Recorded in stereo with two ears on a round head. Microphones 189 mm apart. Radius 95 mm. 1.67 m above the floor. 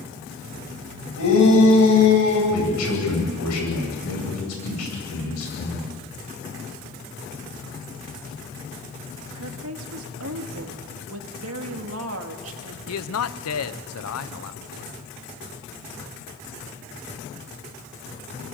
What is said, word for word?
Oh, big children portion of the speech to things. Her face was oval, with very large. He is not dead, said I. No, I'm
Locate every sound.
1.2 s a shout: 80° left, 9 m; by 2.4 s 75° left (ahead or behind), 9 m
2.5 s a man speaking: 80° left, 9.5 m
9.3 s a woman speaking: 75° right (ahead or behind), 2.5 m
12.9 s a man speaking: 80° left, 1.0 m